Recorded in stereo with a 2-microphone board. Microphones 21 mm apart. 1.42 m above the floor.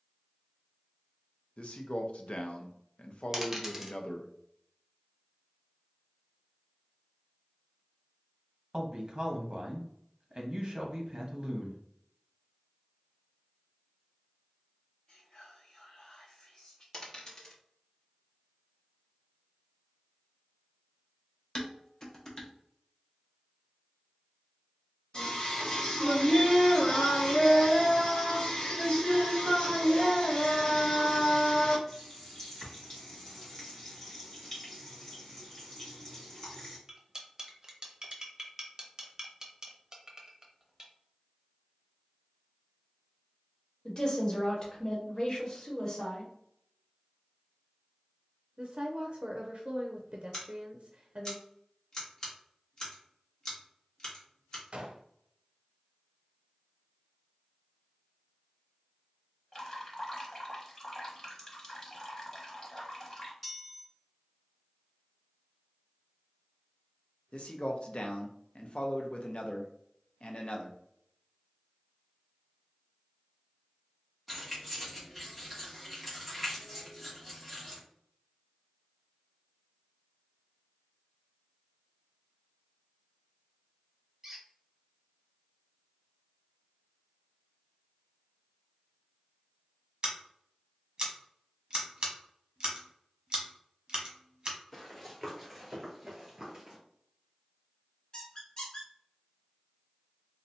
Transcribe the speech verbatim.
This he gulped down, and followed with another. I'll be Columbine, and you shall be Pantaloon. But here I am, this is my hand. The Dissons are out to commit racial suicide. The sidewalks were overflowing with pedestrians, and the This he gulped down, and followed with another, and another.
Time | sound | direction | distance
1.6 | a man speaking | 65° left (ahead or behind) | 0.6 m
3.3 | a dropped coin | 15° right (ahead or behind) | 0.7 m
8.7 | a man speaking | 45° right (ahead or behind) | 0.9 m
15.1 | whispering | 35° left (ahead or behind) | 0.7 m
16.9 | a dropped coin | 40° left (ahead or behind) | 1.1 m
21.6 | dishes clattering | 30° left (ahead or behind) | 0.9 m
25.1 | singing | 40° left (ahead or behind) | 1.1 m
31.9 | a running tap | 30° left (ahead or behind) | 1.9 m
36.9 | cutlery clinking | 25° right (ahead or behind) | 0.8 m
43.9 | a woman speaking | 35° left (ahead or behind) | 1.5 m
48.6 | a woman speaking | 55° right (ahead or behind) | 0.5 m
50.3 | scissors | 30° left (ahead or behind) | 1.3 m
54.7 | a gunshot | 65° right (ahead or behind) | 0.6 m
59.5 | dripping | 30° left (ahead or behind) | 1.2 m
63.4 | a chime | 5° left (ahead or behind) | 1.7 m
67.3 | a man speaking | 60° left (ahead or behind) | 0.7 m
74.3 | keys jangling | 5° left (ahead or behind) | 1.3 m
84.2 | a squeak | 20° right (ahead or behind) | 1.5 m
90.0 | scissors | 40° right (ahead or behind) | 1.1 m
94.7 | running footsteps | 15° left (ahead or behind) | 1.7 m
98.1 | a squeak | 40° left (ahead or behind) | 1.6 m